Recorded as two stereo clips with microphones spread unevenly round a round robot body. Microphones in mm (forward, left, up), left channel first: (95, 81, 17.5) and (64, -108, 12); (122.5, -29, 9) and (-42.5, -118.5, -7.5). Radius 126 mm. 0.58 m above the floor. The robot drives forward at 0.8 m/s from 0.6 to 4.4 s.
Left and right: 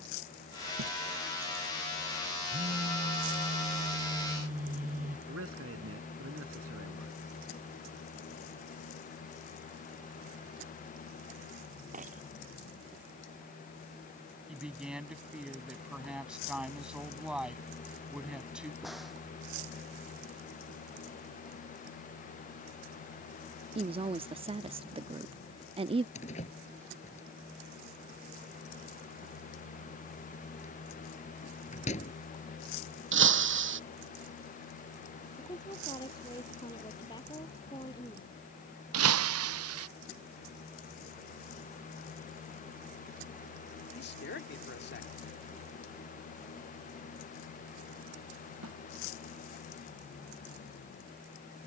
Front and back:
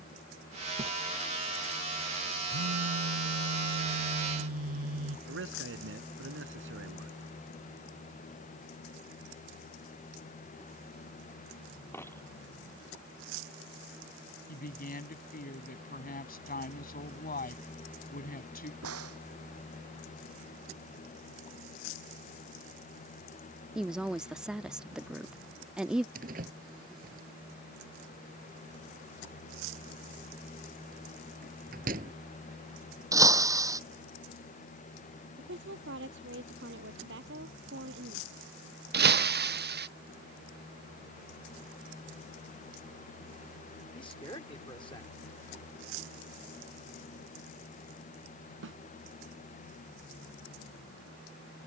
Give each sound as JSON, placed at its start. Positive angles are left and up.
{"t": 0.8, "sound": "a splash", "azimuth_deg": -90}
{"t": 2.5, "sound": "a phone buzzing", "azimuth_deg": -160}
{"t": 5.3, "sound": "a man speaking", "azimuth_deg": -135}
{"t": 11.9, "sound": "a dropped coin", "azimuth_deg": -50}
{"t": 14.5, "sound": "a woman speaking", "azimuth_deg": -15}
{"t": 18.8, "sound": "a crack", "azimuth_deg": 170}
{"t": 23.8, "sound": "a woman speaking", "azimuth_deg": -75}
{"t": 26.1, "sound": "a door slam", "azimuth_deg": 150}
{"t": 33.1, "sound": "breaking glass", "azimuth_deg": -75}
{"t": 35.4, "sound": "a woman speaking", "azimuth_deg": 155}
{"t": 38.9, "sound": "breaking glass", "azimuth_deg": -115}
{"t": 44.0, "sound": "a man speaking", "azimuth_deg": 100}
{"t": 48.6, "sound": "a snare drum", "azimuth_deg": -135}